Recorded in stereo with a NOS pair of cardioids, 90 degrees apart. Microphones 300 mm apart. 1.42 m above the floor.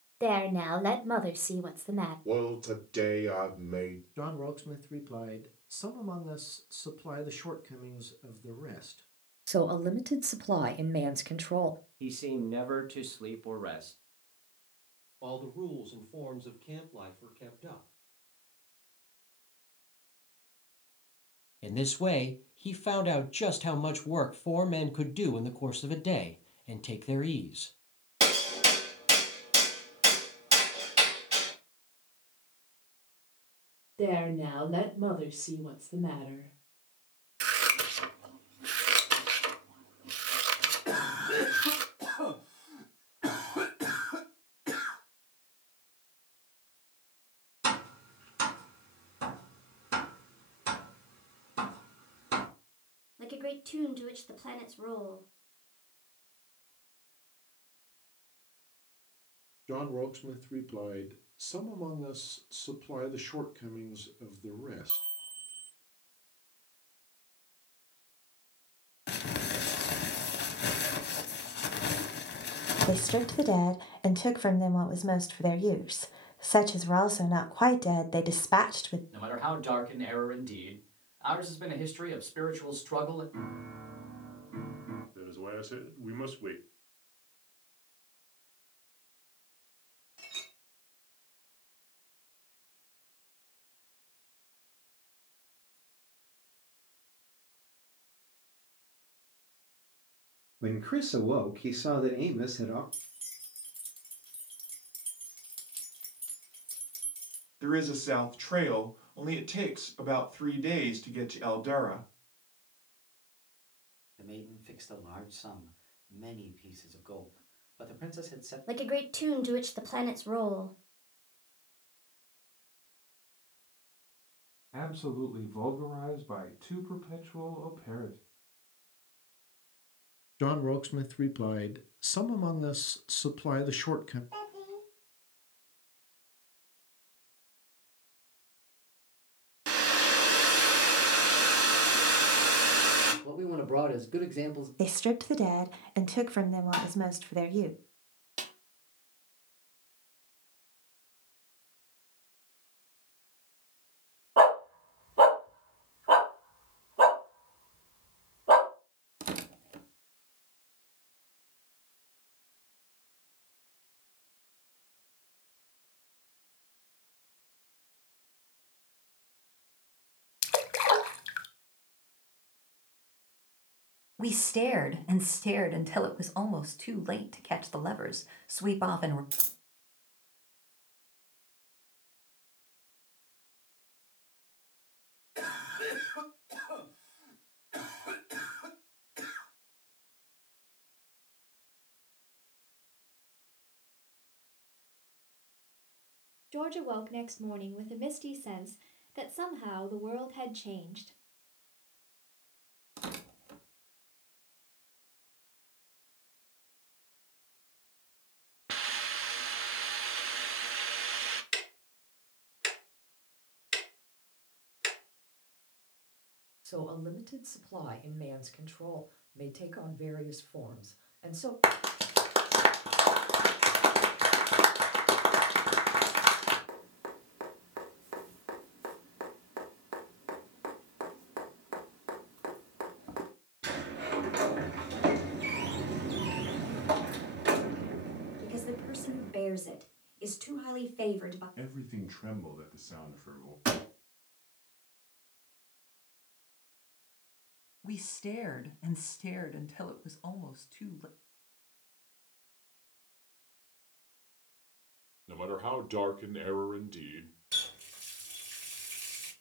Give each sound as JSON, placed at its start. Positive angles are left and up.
{"t": 0.2, "sound": "a woman speaking", "azimuth_deg": -5, "distance_m": 1.0}
{"t": 2.2, "sound": "a man speaking", "azimuth_deg": -15, "distance_m": 3.5}
{"t": 4.2, "sound": "a man speaking", "azimuth_deg": -5, "distance_m": 1.8}
{"t": 9.5, "sound": "a woman speaking", "azimuth_deg": -35, "distance_m": 0.6}
{"t": 12.0, "sound": "a man speaking", "azimuth_deg": -65, "distance_m": 0.9}
{"t": 15.2, "sound": "a man speaking", "azimuth_deg": -30, "distance_m": 3.0}
{"t": 21.6, "sound": "a man speaking", "azimuth_deg": 20, "distance_m": 0.8}
{"t": 28.2, "sound": "hammering", "azimuth_deg": -20, "distance_m": 2.5}
{"t": 34.0, "sound": "a woman speaking", "azimuth_deg": -25, "distance_m": 1.7}
{"t": 37.4, "sound": "scissors", "azimuth_deg": -55, "distance_m": 0.6}
{"t": 40.9, "sound": "a cough", "azimuth_deg": 0, "distance_m": 1.6}
{"t": 47.6, "sound": "tapping", "azimuth_deg": -50, "distance_m": 2.5}
{"t": 53.2, "sound": "a woman speaking", "azimuth_deg": -15, "distance_m": 3.5}
{"t": 59.7, "sound": "a man speaking", "azimuth_deg": -10, "distance_m": 3.0}
{"t": 64.9, "sound": "a chime", "azimuth_deg": -35, "distance_m": 2.5}
{"t": 69.1, "sound": "crumpling", "azimuth_deg": 35, "distance_m": 0.7}
{"t": 72.9, "sound": "a woman speaking", "azimuth_deg": 15, "distance_m": 0.8}
{"t": 79.1, "sound": "a man speaking", "azimuth_deg": -25, "distance_m": 4.0}
{"t": 83.3, "sound": "a piano", "azimuth_deg": -60, "distance_m": 2.0}
{"t": 85.2, "sound": "a man speaking", "azimuth_deg": -50, "distance_m": 1.5}
{"t": 90.2, "sound": "a clink", "azimuth_deg": -15, "distance_m": 2.5}
{"t": 100.6, "sound": "a man speaking", "azimuth_deg": -35, "distance_m": 1.0}
{"t": 102.9, "sound": "keys jangling", "azimuth_deg": -20, "distance_m": 2.0}
{"t": 107.6, "sound": "a man speaking", "azimuth_deg": -40, "distance_m": 3.5}
{"t": 114.2, "sound": "a man speaking", "azimuth_deg": -20, "distance_m": 4.0}
{"t": 118.7, "sound": "a woman speaking", "azimuth_deg": -10, "distance_m": 1.2}
{"t": 124.7, "sound": "a man speaking", "azimuth_deg": -5, "distance_m": 1.7}
{"t": 130.4, "sound": "a man speaking", "azimuth_deg": 45, "distance_m": 0.7}
{"t": 134.3, "sound": "a child speaking", "azimuth_deg": -20, "distance_m": 3.0}
{"t": 139.7, "sound": "a hair dryer", "azimuth_deg": -50, "distance_m": 0.8}
{"t": 143.2, "sound": "a man speaking", "azimuth_deg": -25, "distance_m": 1.2}
{"t": 144.8, "sound": "a woman speaking", "azimuth_deg": -60, "distance_m": 0.7}
{"t": 146.7, "sound": "tapping", "azimuth_deg": -50, "distance_m": 1.7}
{"t": 148.4, "sound": "a snare drum", "azimuth_deg": -25, "distance_m": 0.6}
{"t": 154.4, "sound": "a dog barking", "azimuth_deg": -45, "distance_m": 2.5}
{"t": 159.2, "sound": "tearing paper", "azimuth_deg": -30, "distance_m": 0.6}
{"t": 170.4, "sound": "a splash", "azimuth_deg": 65, "distance_m": 0.6}
{"t": 174.2, "sound": "a woman speaking", "azimuth_deg": -5, "distance_m": 1.4}
{"t": 179.3, "sound": "scissors", "azimuth_deg": -45, "distance_m": 0.6}
{"t": 185.3, "sound": "a cough", "azimuth_deg": -35, "distance_m": 3.5}
{"t": 196.5, "sound": "a woman speaking", "azimuth_deg": -20, "distance_m": 1.1}
{"t": 203.0, "sound": "tearing paper", "azimuth_deg": -60, "distance_m": 1.1}
{"t": 208.7, "sound": "a hiss", "azimuth_deg": -45, "distance_m": 0.6}
{"t": 211.5, "sound": "ticking", "azimuth_deg": 0, "distance_m": 1.5}
{"t": 216.7, "sound": "a woman speaking", "azimuth_deg": -55, "distance_m": 1.6}
{"t": 221.6, "sound": "a clap", "azimuth_deg": -20, "distance_m": 1.2}
{"t": 226.7, "sound": "dripping", "azimuth_deg": -65, "distance_m": 1.3}
{"t": 233.6, "sound": "a sliding door", "azimuth_deg": -35, "distance_m": 0.8}
{"t": 238.4, "sound": "a woman speaking", "azimuth_deg": -35, "distance_m": 3.5}
{"t": 241.6, "sound": "a man speaking", "azimuth_deg": -15, "distance_m": 2.0}
{"t": 243.7, "sound": "a pop", "azimuth_deg": -50, "distance_m": 1.5}
{"t": 247.8, "sound": "a woman speaking", "azimuth_deg": 25, "distance_m": 0.7}
{"t": 255.3, "sound": "a man speaking", "azimuth_deg": -20, "distance_m": 1.1}
{"t": 257.5, "sound": "a running tap", "azimuth_deg": -40, "distance_m": 4.0}